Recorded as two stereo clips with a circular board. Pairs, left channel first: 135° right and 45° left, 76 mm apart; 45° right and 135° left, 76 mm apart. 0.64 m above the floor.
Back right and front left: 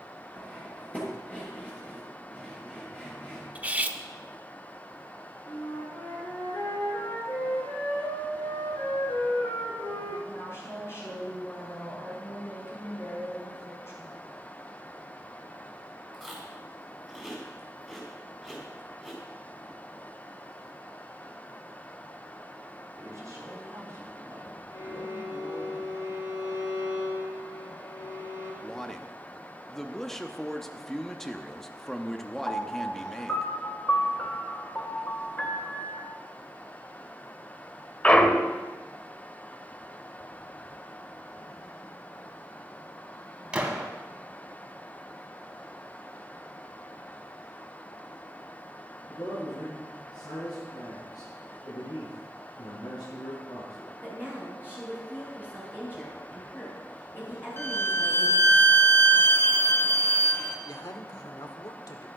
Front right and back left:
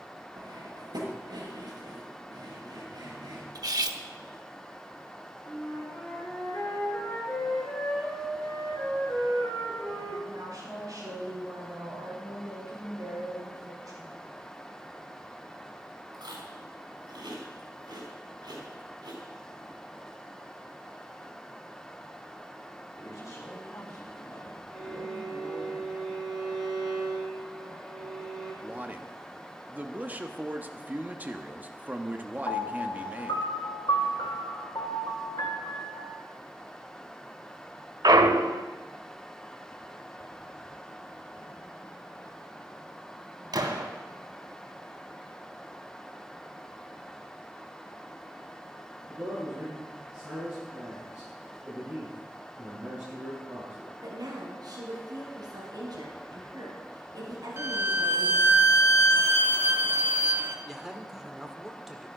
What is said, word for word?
The bush affords few materials from which wadding can be made. Below them, Cyrus plans a relief in a muscular closet. But now she would feel herself injured and hurt if he ever made her. You haven't got enough work to do.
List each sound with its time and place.
0.4 s cutlery clinking: 150° left, 6 m
3.5 s cutlery clinking: 110° left, 0.7 m
5.5 s a flute: 105° right, 4 m
10.3 s a woman speaking: 170° left, 6.5 m
16.1 s chewing: 135° left, 4.5 m
22.9 s a man speaking: 5° right, 4 m
24.7 s a violin: 135° right, 5.5 m
28.6 s a man speaking: 145° left, 0.9 m
32.5 s a piano: 65° right, 1.5 m
38.0 s a clunk: 150° left, 0.9 m
43.5 s a gunshot: 120° left, 1.9 m
49.1 s a man speaking: 150° right, 8 m
54.0 s a woman speaking: 160° left, 5 m
57.6 s a violin: straight behind, 1.5 m
60.6 s a man speaking: 140° right, 1.6 m